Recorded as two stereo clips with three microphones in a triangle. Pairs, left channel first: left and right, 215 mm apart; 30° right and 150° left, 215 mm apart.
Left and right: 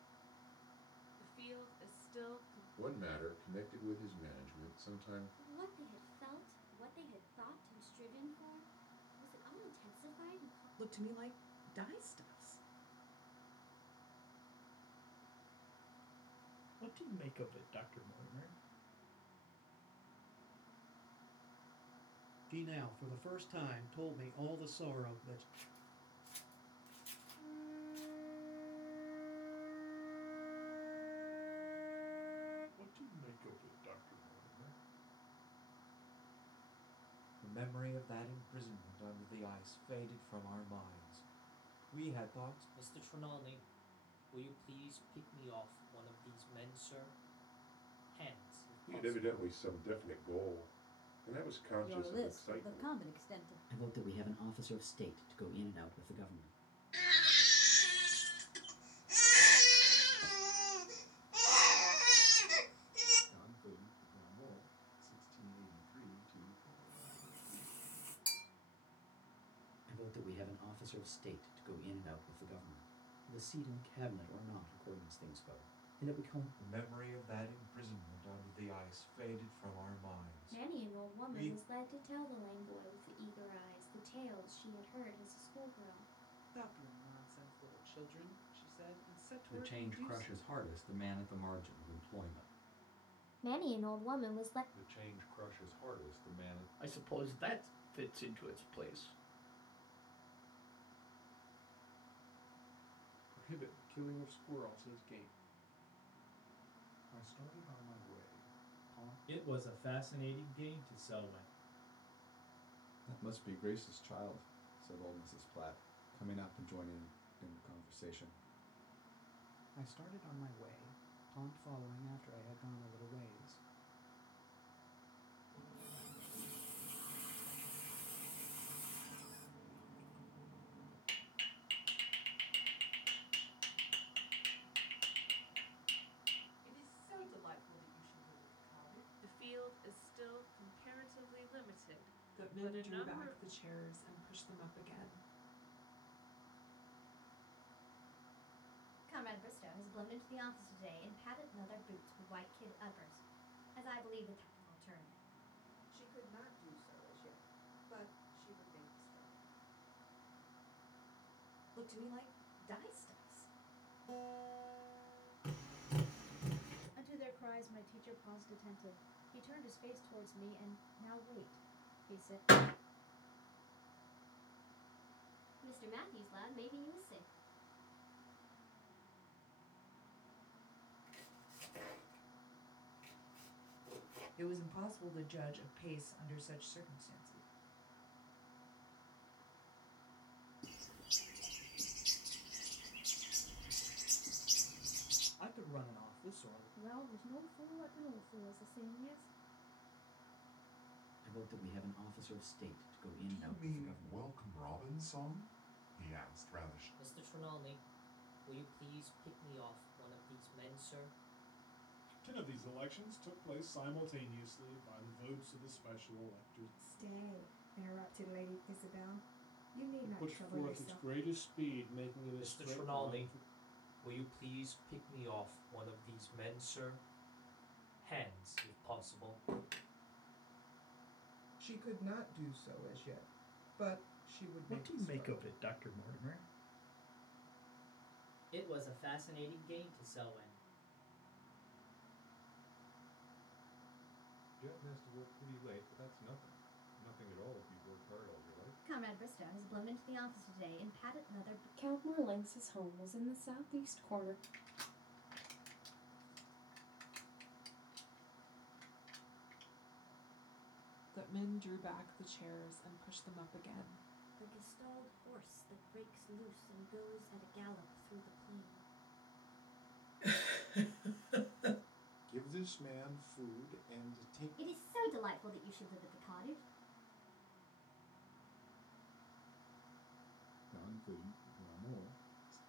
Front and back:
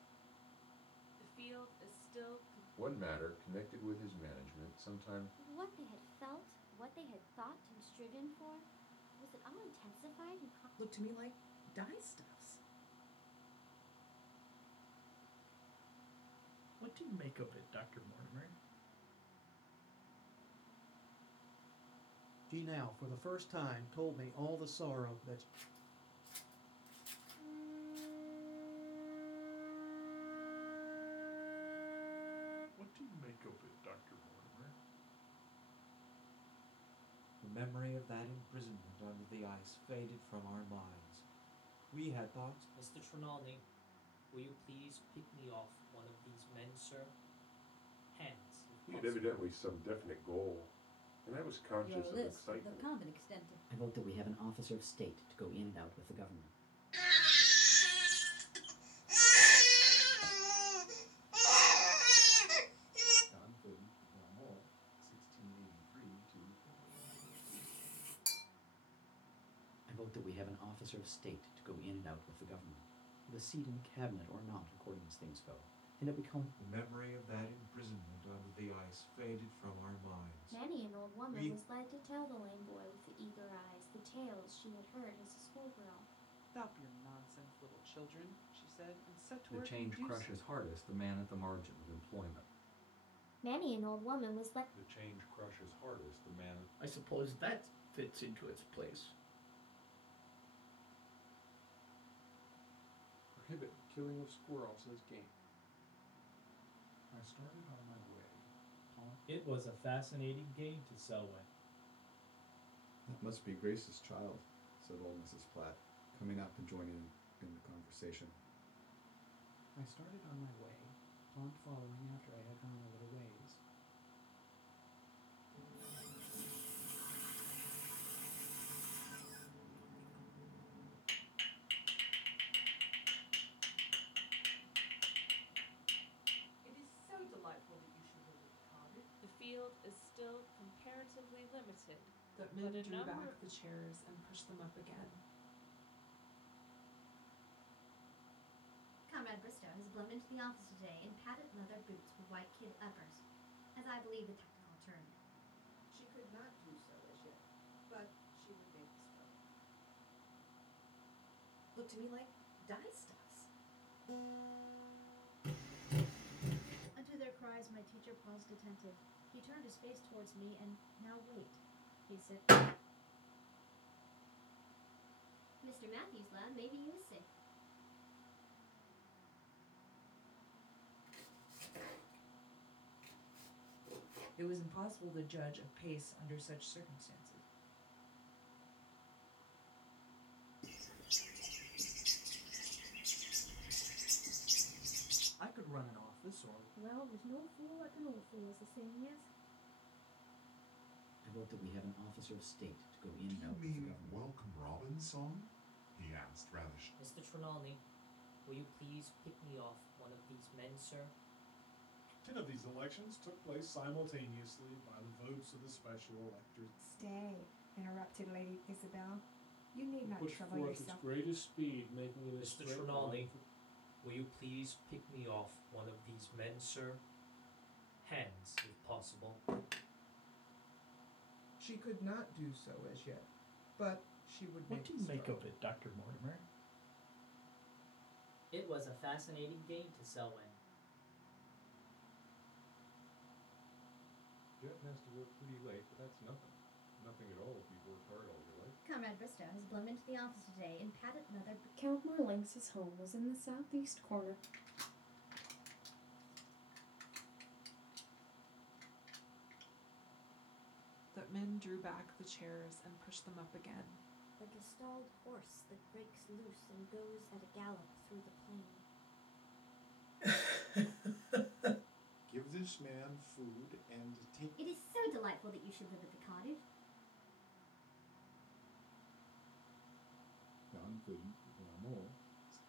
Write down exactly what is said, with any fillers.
The field is still... One matter connected with his management sometime... What they had felt, what they had thought and striven for, was it all intensified and... Looked to me like dye-stuffs. What do you make of it, Doctor Mortimer? She now, for the first time, told me all the sorrow that... What do you make of it, Doctor Mortimer? The memory of that imprisonment under the ice faded from our minds. We had thought... Mister Trelawney, will you please pick me off one of these men, sir? Hands. He had evidently some definite goal, and I was conscious Your of list excitement. The common extent of... I vote that we have an officer of state to go in and out with the government. I vote that we have an officer of state to go in and out with the government. The seat in cabinet or not, according as things go. And that we come... The memory of that imprisonment under the ice faded from our minds. Many an old woman we... was led to tell the lame boy with the eager eyes the tales she had heard as a schoolgirl. Stop your nonsense, little children, she said, and set to work. The change crushes hardest the man at the margin of employment. Many an old woman was led... The change crushes hardest the man at... I suppose that fits into its place. Prohibit killing of squirrels as game. I started on my way. Huh? It was a fascinating game to Selwyn. That must be Grace's child, said old Missus Platt, coming up and joining in the conversation. I started on my way, Aunt following after I had gone a little ways. The field is still comparatively limited. That men drew number... back the chairs and pushed them up again. Comrade Bristow has blown into the office today in padded leather boots with white kid uppers, as I believe the technical term. She could not do so as yet, but she would make the stroke. Looked to me like dye-stuffs. Unto their cries my teacher paused attentive. He turned his face towards me and, now wait, he said. Mister Matthews, lad, maybe he was sick. It was impossible to judge of pace under such circumstances. I could run an office or... Well, there's no fool like an old fool, as the saying is. I vote that we have an officer of state to go in and out with the government. Welcome Robin song? He asked, rather... Mister Trelawney, will you please pick me off one of these men, sir? Ten of these elections took place simultaneously by the votes of the special electors. Stay, interrupted Lady Isabel. You need not trouble yourself. Pushed forth its greatest speed, making it a Mister Trelawney, will you please pick me off one of these men, sir? Hands, if possible. She could not do so as yet, but she would make What do you make of it, Doctor Mortimer? It was a fascinating game to Selwyn. Jet has to work pretty late, but that's nothing. Nothing at all if you've worked hard all your life. Comrade Bristow has blown into the office today in padded leather... Count Marlanx's home was in the southeast corner. That men drew back the chairs and pushed them up again. Like a stalled horse that breaks loose and goes at a gallop through the plain. Give this man food and take... It is so delightful that you should live at the cottage.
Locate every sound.
1.2 s a woman speaking: 60° left, 1.2 m; by 2.7 s 30° right, 0.6 m
2.8 s a man speaking: 125° right, 1.0 m
5.4 s a woman speaking: 125° right, 0.6 m
10.8 s a woman speaking: 65° right, 0.6 m
16.8 s a man speaking: 140° left, 0.5 m
22.5 s a man speaking: 135° right, 0.5 m
25.5 s scissors: 30° left, 0.7 m
27.4 s a flute: 140° left, 0.5 m
32.8 s a man speaking: 125° right, 0.7 m
37.4 s a man speaking: 130° left, 0.6 m
42.8 s a man speaking: 25° left, 0.8 m
48.9 s a man speaking: 75° left, 0.9 m
51.8 s a woman speaking: 15° left, 0.6 m
53.7 s a man speaking: 70° left, 0.7 m
56.9 s a baby crying: 60° left, 1.3 m
63.3 s a man speaking: 70° left, 1.3 m
66.7 s a running tap: 10° left, 0.6 m
68.3 s a bell: 110° left, 0.8 m
69.9 s a man speaking: 125° right, 0.7 m
76.6 s a man speaking: 175° left, 1.3 m
80.5 s a woman speaking: 40° left, 0.8 m
86.5 s a woman speaking: 125° right, 0.7 m
89.5 s a man speaking: 75° left, 1.6 m
93.4 s a woman speaking: 25° left, 0.5 m
94.7 s a man speaking: 25° left, 1.0 m
96.8 s a man speaking: 175° left, 0.9 m
103.4 s a man speaking: 35° left, 0.8 m
107.1 s a man speaking: 165° left, 0.9 m
109.3 s a man speaking: 95° left, 0.7 m
113.1 s a man speaking: 140° left, 0.6 m
119.8 s a man speaking: straight ahead, 0.5 m
125.5 s a running tap: 155° left, 0.9 m
131.1 s a clap: 20° right, 0.8 m
136.6 s a woman speaking: 80° left, 1.5 m
139.2 s a woman speaking: 95° right, 0.5 m
142.4 s a woman speaking: 80° left, 1.2 m
149.1 s a woman speaking: 170° left, 1.4 m
155.9 s a woman speaking: 165° left, 1.3 m
161.8 s a woman speaking: 170° left, 1.3 m
164.1 s a guitar: 175° left, 1.4 m
165.4 s tapping: 175° left, 1.6 m
167.0 s a woman speaking: 130° left, 0.7 m
172.5 s a door slam: 105° left, 0.6 m
175.6 s a woman speaking: 170° left, 1.5 m
181.1 s chopping: 170° right, 1.2 m
184.4 s a woman speaking: 140° left, 1.2 m
190.6 s a bird: 20° right, 1.0 m
195.4 s a man speaking: 145° left, 0.7 m
196.8 s a woman speaking: 165° left, 0.5 m
201.2 s a man speaking: 170° left, 1.5 m
203.3 s a man speaking: 165° left, 1.3 m
207.0 s a man speaking: 155° right, 0.9 m
212.2 s a man speaking: 40° left, 1.2 m
216.8 s a woman speaking: 115° right, 1.2 m
220.0 s a man speaking: 30° left, 0.8 m
222.4 s a man speaking: 165° left, 1.4 m
228.6 s tapping: 115° right, 0.6 m
231.6 s a woman speaking: 60° right, 0.7 m
234.7 s a man speaking: 100° left, 0.5 m
238.5 s a man speaking: 75° left, 1.6 m
244.6 s a man speaking: 90° left, 0.6 m
248.8 s a woman speaking: 75° right, 0.6 m
251.8 s a woman speaking: 150° right, 0.7 m
254.4 s crushing: 155° left, 1.6 m
261.1 s a woman speaking: 55° left, 0.5 m
264.4 s a woman speaking: 100° right, 0.7 m
270.2 s a giggle: 75° left, 1.3 m
272.3 s a man speaking: 20° left, 0.9 m
274.6 s a woman speaking: 165° left, 1.5 m
280.7 s a man speaking: 105° left, 0.5 m